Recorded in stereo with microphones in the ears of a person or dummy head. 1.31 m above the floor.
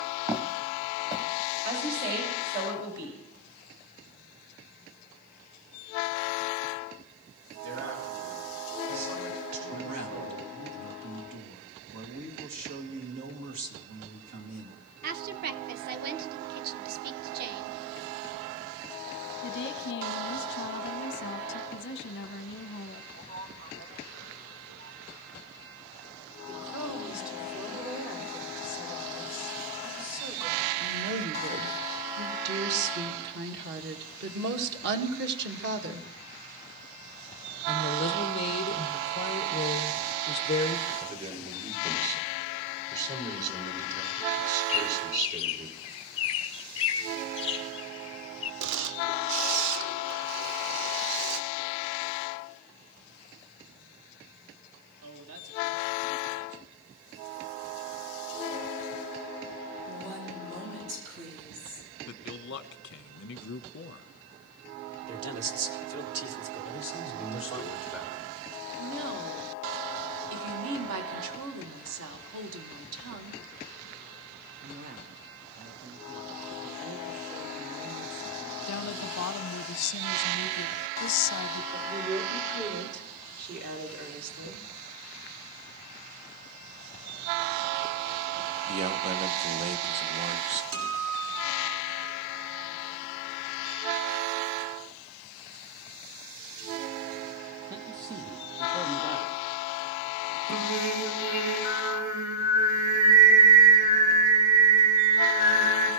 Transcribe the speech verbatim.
As you say, so it will be. Thereafter, Messiah turned around and opened the door, where we will show you no mercy when we come in. After breakfast, I went into the kitchen to speak to Jane. The day came when this child and myself took possession of our new home. Oh, Mister Ford, I think so. I'm so glad. I know you would. You dear, sweet, kind-hearted, but most un-Christian father. And the little maid in her quiet way was very evidently weeping. For some reason, the detective could scarcely stay weak. He grew poor. Their dentists filled teeth with gold. This seems to be much better. No. If you mean by controlling myself, holding my tongue. Down at the bottom where the sinners meet it, this side of it. We will be prudent, she added earnestly. The outline of the lake is large.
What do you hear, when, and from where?
0.3 s footsteps: 30° right (ahead or behind), 2 m
1.6 s a woman speaking: 50° right (ahead or behind), 5.5 m
7.6 s a man speaking: 80° right, 10 m
9.7 s a man speaking: 75° right (ahead or behind), 2.5 m
15.0 s a woman speaking: 50° right (ahead or behind), 1.1 m
19.4 s a woman speaking: 60° left (ahead or behind), 1.0 m
23.1 s a man speaking: 70° right (ahead or behind), 2.5 m
26.5 s a woman speaking: 5° right (ahead or behind), 4.5 m
30.8 s a woman speaking: 55° right (ahead or behind), 1.9 m
37.7 s a woman speaking: 30° left (ahead or behind), 1.1 m
41.0 s a man speaking: 35° right (ahead or behind), 6 m
44.7 s a bird: 30° left (ahead or behind), 0.6 m
48.6 s a camera shutter: 65° right (ahead or behind), 0.7 m
55.0 s a man speaking: 75° right (ahead or behind), 2 m
59.9 s a woman speaking: 70° right (ahead or behind), 7.5 m
62.1 s a man speaking: 60° left (ahead or behind), 1.1 m
65.1 s a man speaking: 85° right, 2.5 m
66.6 s a man speaking: 5° right (ahead or behind), 4.5 m
68.8 s a woman speaking: 70° right (ahead or behind), 1.7 m
74.6 s a man speaking: 50° right (ahead or behind), 0.9 m
78.7 s a woman speaking: 85° left, 0.6 m
81.7 s a woman speaking: 60° right (ahead or behind), 2.5 m
88.7 s a man speaking: 40° right (ahead or behind), 0.8 m
90.7 s a guitar: 80° right, 5.5 m
97.7 s a man speaking: 20° right (ahead or behind), 0.8 m
100.5 s singing: 20° right (ahead or behind), 4 m